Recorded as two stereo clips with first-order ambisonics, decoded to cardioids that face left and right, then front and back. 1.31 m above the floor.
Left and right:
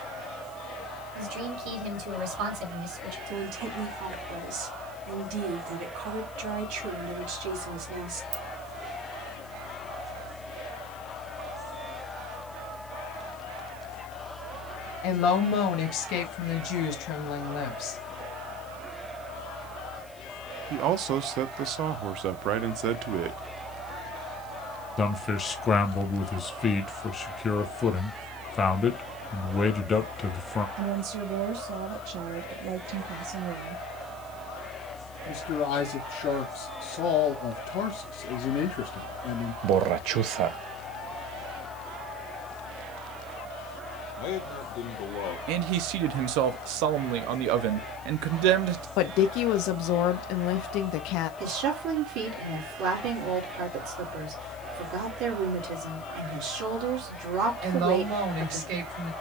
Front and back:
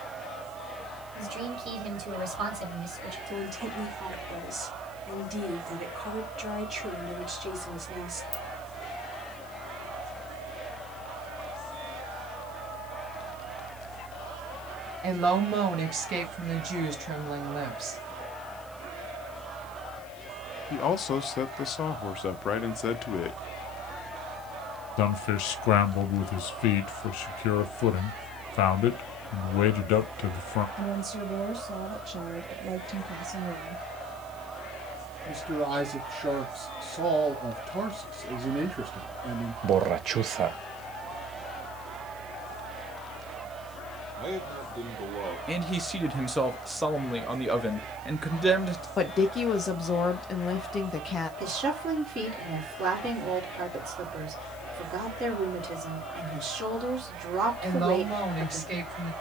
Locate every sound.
1.1 s a woman speaking: 125° right, 3.5 m
3.3 s a woman speaking: 95° right, 3 m
8.3 s a ringtone: 90° right, 2 m
15.0 s a woman speaking: 125° left, 1.5 m
20.7 s a man speaking: 50° right, 0.6 m
25.0 s a man speaking: 20° left, 0.9 m
30.8 s a woman speaking: 110° right, 1.1 m
35.3 s a man speaking: 115° left, 1.7 m
39.6 s a man speaking: 120° right, 0.6 m
44.2 s a man speaking: 110° left, 1.5 m
45.5 s a man speaking: 90° right, 0.6 m
49.0 s a woman speaking: 65° left, 0.5 m
51.4 s a woman speaking: 120° right, 2.5 m
57.6 s a woman speaking: 110° right, 3 m